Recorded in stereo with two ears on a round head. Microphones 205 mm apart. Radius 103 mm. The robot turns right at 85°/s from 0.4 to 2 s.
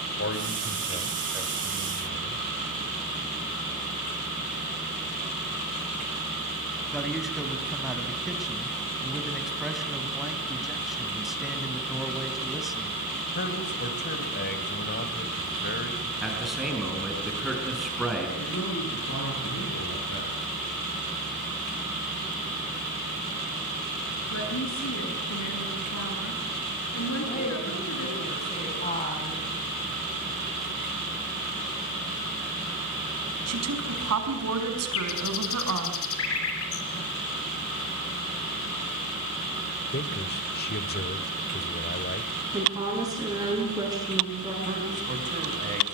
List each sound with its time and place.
0.2 s a man speaking: 105° left, 2.5 m; by 2.5 s 120° right, 2.5 m
6.9 s a man speaking: centre (ahead or behind), 2.5 m
13.3 s a man speaking: 45° left (ahead or behind), 2.5 m
16.2 s a man speaking: centre (ahead or behind), 5.5 m
18.4 s a man speaking: 60° left (ahead or behind), 8.5 m
24.3 s a woman speaking: 65° left (ahead or behind), 6.5 m
27.2 s a woman speaking: 30° left (ahead or behind), 4 m
33.5 s a woman speaking: 75° right (ahead or behind), 5 m
34.9 s a bird: 70° left (ahead or behind), 3 m
39.9 s a man speaking: 45° left (ahead or behind), 1.5 m
42.5 s a woman speaking: 15° right (ahead or behind), 7.5 m
44.6 s a man speaking: 35° right (ahead or behind), 4 m